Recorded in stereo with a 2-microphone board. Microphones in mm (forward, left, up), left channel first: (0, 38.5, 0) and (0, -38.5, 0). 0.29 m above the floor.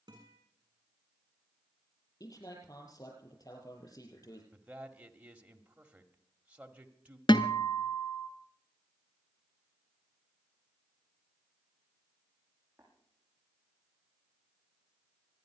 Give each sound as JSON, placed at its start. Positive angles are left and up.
{"t": 0.1, "sound": "a guitar", "side_deg": -55, "distance_m": 5.0}
{"t": 2.2, "sound": "a man speaking", "side_deg": 55, "distance_m": 7.0}
{"t": 4.5, "sound": "a man speaking", "side_deg": -15, "distance_m": 1.3}
{"t": 7.3, "sound": "a guitar", "side_deg": 85, "distance_m": 0.9}
{"t": 12.8, "sound": "tapping", "side_deg": -10, "distance_m": 8.0}